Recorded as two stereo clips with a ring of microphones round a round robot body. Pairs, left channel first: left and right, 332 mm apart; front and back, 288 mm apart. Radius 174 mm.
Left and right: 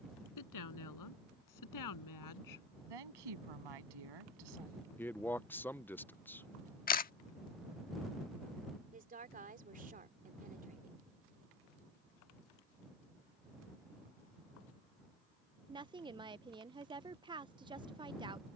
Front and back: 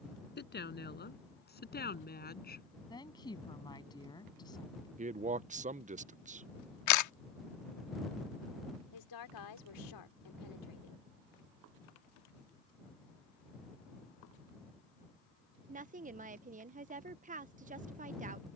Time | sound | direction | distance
0.4 | a woman speaking | 55° left | ?
2.9 | a woman speaking | 80° right | ?
5.0 | a man speaking | 165° left | ?
6.9 | a camera shutter | 25° left | ?
8.9 | a woman speaking | 25° right | ?
15.7 | a woman speaking | 150° right | ?